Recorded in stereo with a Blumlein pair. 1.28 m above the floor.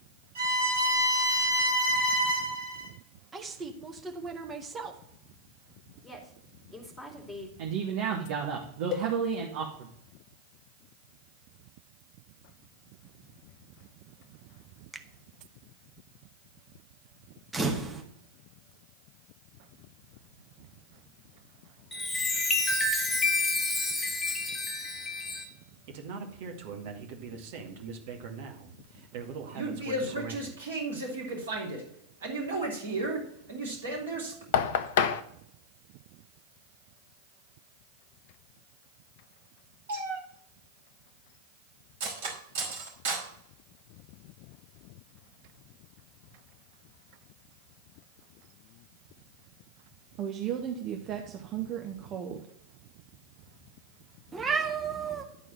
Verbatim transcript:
I sleep most of the winter myself. Yet, in spite of the... And even now he got up, though heavily and awkwardly. It did not appear to him that he could be the same to Miss Baker now. Their little habits were... You'd be as rich as kings if you could find it. And you know it's here, and you stand there... I was yielding to the effects of hunger and cold.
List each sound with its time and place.
0.3 s a violin: 65° right, 4.5 m
3.3 s a woman speaking: 15° right, 1.8 m
6.0 s a woman speaking: 5° left, 2.5 m
7.6 s a man speaking: 50° right, 1.7 m
8.9 s a cowbell: 35° left, 0.7 m
14.9 s a finger snap: straight ahead, 0.8 m
17.5 s a camera shutter: 10° right, 1.9 m
21.9 s a chime: 20° left, 1.5 m
25.9 s a man speaking: 50° right, 2 m
29.5 s a man speaking: 70° right, 4 m
34.5 s knocking: 55° left, 0.6 m
39.9 s a cat meowing: 65° right, 2 m
42.0 s cutlery clinking: 55° right, 3.5 m
50.2 s a woman speaking: 30° right, 1.1 m
54.3 s a cat meowing: 15° right, 1.3 m